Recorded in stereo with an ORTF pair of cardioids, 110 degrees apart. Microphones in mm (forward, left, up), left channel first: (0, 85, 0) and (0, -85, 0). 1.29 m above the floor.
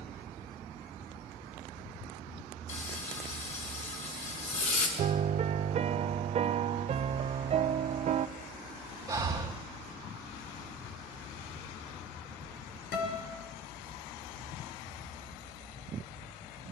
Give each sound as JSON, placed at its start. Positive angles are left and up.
{"t": 2.7, "sound": "frying", "azimuth_deg": 45, "distance_m": 5.5}
{"t": 5.0, "sound": "a piano", "azimuth_deg": -40, "distance_m": 0.6}
{"t": 9.1, "sound": "breathing", "azimuth_deg": -20, "distance_m": 2.0}
{"t": 12.9, "sound": "a guitar", "azimuth_deg": 70, "distance_m": 5.5}